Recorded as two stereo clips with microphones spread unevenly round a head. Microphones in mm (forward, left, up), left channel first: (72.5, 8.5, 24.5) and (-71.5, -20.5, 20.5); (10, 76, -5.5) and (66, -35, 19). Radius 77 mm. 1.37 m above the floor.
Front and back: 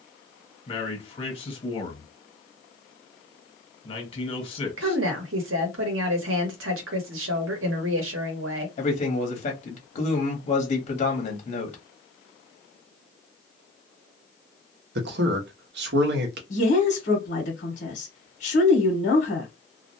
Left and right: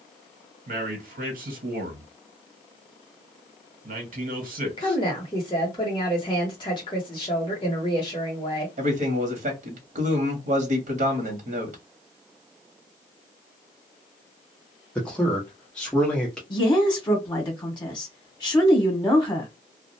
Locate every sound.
0.7 s a man speaking: 45° right, 1.3 m
4.8 s a woman speaking: 175° right, 1.0 m
8.8 s a man speaking: 35° right, 1.1 m
14.9 s a man speaking: 160° right, 0.8 m
16.5 s a woman speaking: 45° left, 0.9 m